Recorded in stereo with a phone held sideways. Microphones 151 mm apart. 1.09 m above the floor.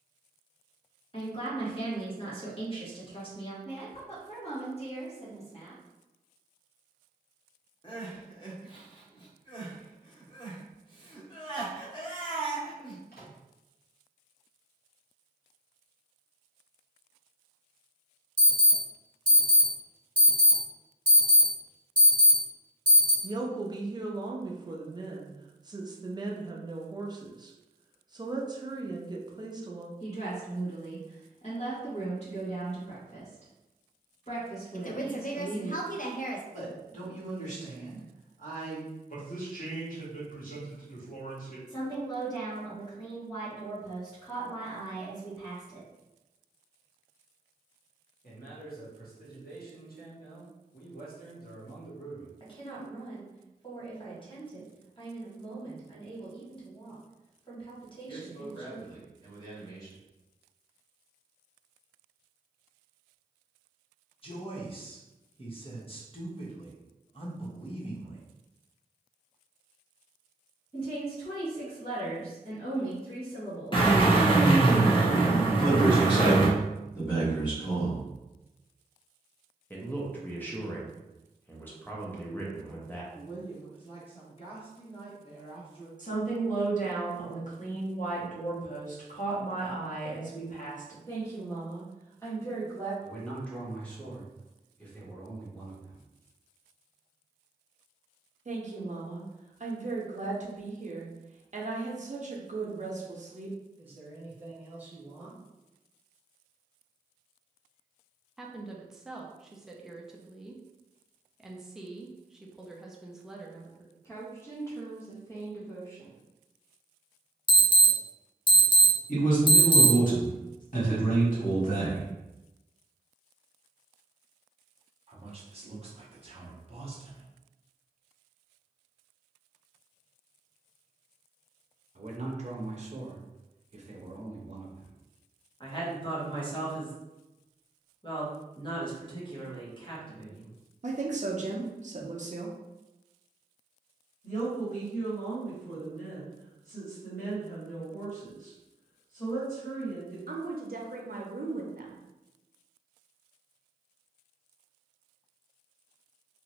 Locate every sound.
1.1 s a woman speaking: 35° left (ahead or behind), 1.3 m
3.6 s a woman speaking: 40° left (ahead or behind), 1.9 m
7.8 s crying: 30° left (ahead or behind), 0.8 m
13.1 s a microwave: 80° left, 1.1 m
18.4 s an alarm: 10° left (ahead or behind), 2.0 m
23.2 s a woman speaking: 25° right (ahead or behind), 0.6 m
30.0 s a woman speaking: 45° left (ahead or behind), 1.3 m
34.7 s a woman speaking: 60° left (ahead or behind), 0.6 m
36.5 s a man speaking: 50° left (ahead or behind), 1.6 m
39.1 s a man speaking: 60° left (ahead or behind), 1.4 m
41.7 s a woman speaking: 25° left (ahead or behind), 1.4 m
48.2 s a man speaking: 75° left (ahead or behind), 1.2 m
52.4 s a woman speaking: 35° left (ahead or behind), 1.2 m
58.1 s a man speaking: 25° left (ahead or behind), 1.4 m
64.2 s a man speaking: 35° left (ahead or behind), 1.0 m
70.7 s a woman speaking: 40° left (ahead or behind), 1.1 m
73.7 s a drill: 35° left (ahead or behind), 0.8 m
75.5 s a man speaking: 30° left (ahead or behind), 1.8 m
79.7 s a man speaking: 10° left (ahead or behind), 0.7 m
83.1 s a woman speaking: 35° left (ahead or behind), 0.6 m
86.0 s a woman speaking: 55° left (ahead or behind), 1.1 m
91.1 s a woman speaking: 15° left (ahead or behind), 1.4 m
93.0 s a man speaking: 10° left (ahead or behind), 1.1 m
98.5 s a woman speaking: 50° right (ahead or behind), 0.8 m
103.8 s a man speaking: 10° right (ahead or behind), 1.1 m
108.4 s a woman speaking: 5° right (ahead or behind), 0.5 m
114.0 s a woman speaking: 15° left (ahead or behind), 0.8 m
117.5 s an alarm: 30° left (ahead or behind), 0.7 m
119.1 s a man speaking: 55° left (ahead or behind), 1.4 m
125.1 s a man speaking: 40° right (ahead or behind), 1.1 m
131.9 s a man speaking: 45° right (ahead or behind), 0.8 m
135.6 s a woman speaking: 30° left (ahead or behind), 1.1 m
140.8 s a woman speaking: 50° right (ahead or behind), 0.6 m
144.2 s a woman speaking: 50° left (ahead or behind), 1.3 m
150.3 s a woman speaking: 70° right (ahead or behind), 0.7 m